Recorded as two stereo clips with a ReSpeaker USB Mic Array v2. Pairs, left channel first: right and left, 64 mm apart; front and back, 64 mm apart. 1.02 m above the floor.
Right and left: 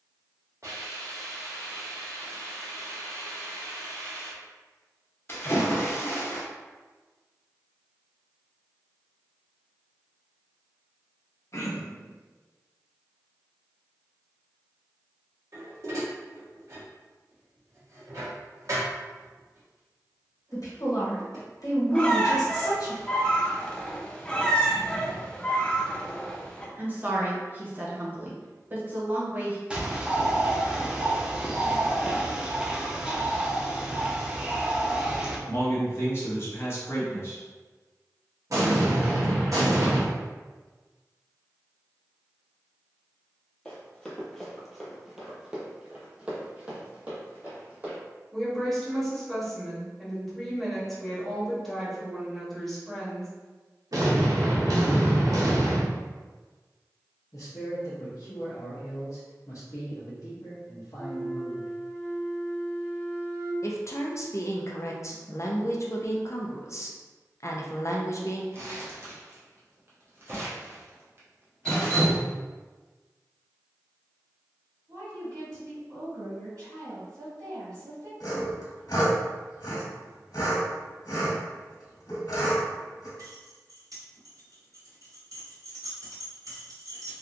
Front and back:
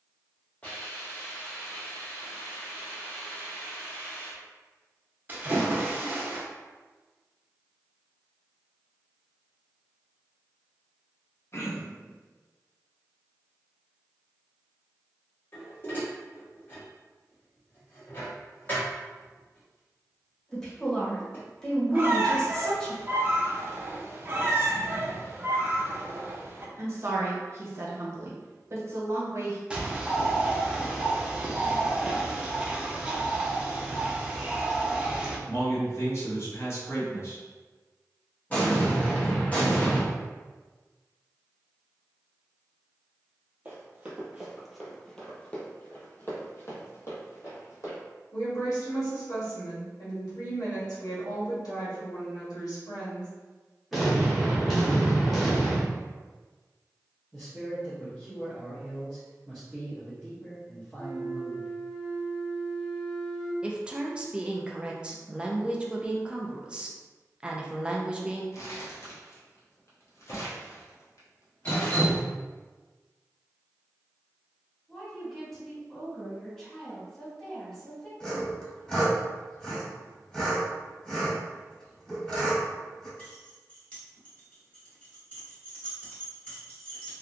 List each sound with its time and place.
0.6 s a hiss: 60° left, 1.5 m
5.3 s a splash: 130° right, 0.9 m
11.5 s throat clearing: 50° right, 0.7 m
15.5 s dishes clattering: 55° left, 1.4 m
20.5 s a woman speaking: 80° right, 1.5 m
21.9 s a squeak: 155° right, 0.6 m
26.8 s a woman speaking: 145° left, 1.0 m
29.7 s a bird: 135° left, 0.5 m
35.5 s a man speaking: 45° right, 1.2 m
38.5 s an explosion: 65° left, 1.2 m
43.6 s running footsteps: 155° right, 1.1 m; by 48.0 s 30° left, 2.0 m
48.3 s a woman speaking: straight ahead, 1.3 m
53.9 s an explosion: 90° left, 1.1 m
57.3 s a man speaking: 90° right, 0.8 m
61.0 s a flute: 100° right, 0.8 m
63.6 s a woman speaking: 110° right, 0.5 m
68.5 s crumpling: 40° left, 0.9 m
71.7 s dripping: 35° right, 0.8 m
74.9 s a woman speaking: 75° left, 1.9 m
78.2 s sawing: 80° right, 1.5 m
83.2 s keys jangling: 65° left, 1.7 m